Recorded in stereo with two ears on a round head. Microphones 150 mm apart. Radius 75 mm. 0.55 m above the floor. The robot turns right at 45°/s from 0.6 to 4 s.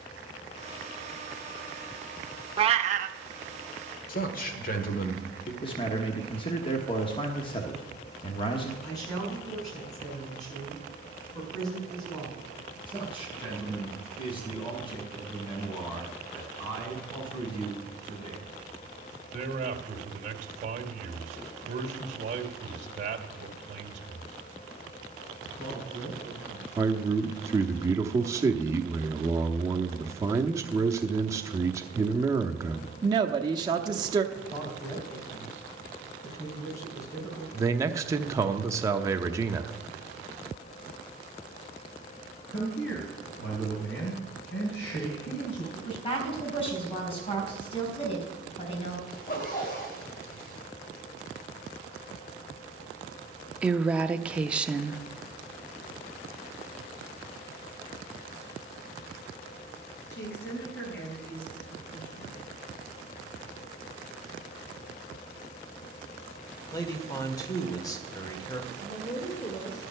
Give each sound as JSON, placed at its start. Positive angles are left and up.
{"t": 2.6, "sound": "a cat meowing", "side_deg": -30, "distance_m": 0.6}
{"t": 4.1, "sound": "a man speaking", "side_deg": 55, "distance_m": 1.5}
{"t": 5.6, "sound": "a man speaking", "side_deg": 30, "distance_m": 1.2}
{"t": 8.8, "sound": "a woman speaking", "side_deg": 25, "distance_m": 7.0}
{"t": 12.9, "sound": "a man speaking", "side_deg": 30, "distance_m": 4.5}
{"t": 19.3, "sound": "a man speaking", "side_deg": -45, "distance_m": 1.9}
{"t": 25.4, "sound": "a man speaking", "side_deg": 45, "distance_m": 5.5}
{"t": 26.8, "sound": "a man speaking", "side_deg": -15, "distance_m": 0.9}
{"t": 33.0, "sound": "a woman speaking", "side_deg": -25, "distance_m": 0.8}
{"t": 34.3, "sound": "a man speaking", "side_deg": 20, "distance_m": 3.0}
{"t": 37.5, "sound": "a man speaking", "side_deg": -20, "distance_m": 0.8}
{"t": 42.5, "sound": "a man speaking", "side_deg": 80, "distance_m": 3.0}
{"t": 45.7, "sound": "a woman speaking", "side_deg": 35, "distance_m": 5.0}
{"t": 49.1, "sound": "a zipper", "side_deg": 50, "distance_m": 3.5}
{"t": 53.6, "sound": "a woman speaking", "side_deg": -5, "distance_m": 0.6}
{"t": 60.1, "sound": "a woman speaking", "side_deg": 70, "distance_m": 3.5}
{"t": 66.7, "sound": "a man speaking", "side_deg": 20, "distance_m": 1.7}
{"t": 68.8, "sound": "a woman speaking", "side_deg": 25, "distance_m": 2.0}